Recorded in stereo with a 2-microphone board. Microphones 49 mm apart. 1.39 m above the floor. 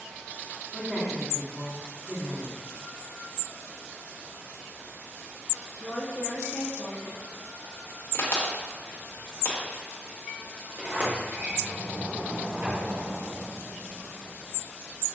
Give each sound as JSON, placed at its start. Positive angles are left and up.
{"t": 0.7, "sound": "a woman speaking", "side_deg": -20, "distance_m": 1.2}
{"t": 5.8, "sound": "a woman speaking", "side_deg": 15, "distance_m": 0.8}
{"t": 8.1, "sound": "a crack", "side_deg": 75, "distance_m": 0.9}
{"t": 10.8, "sound": "a sliding door", "side_deg": -50, "distance_m": 1.0}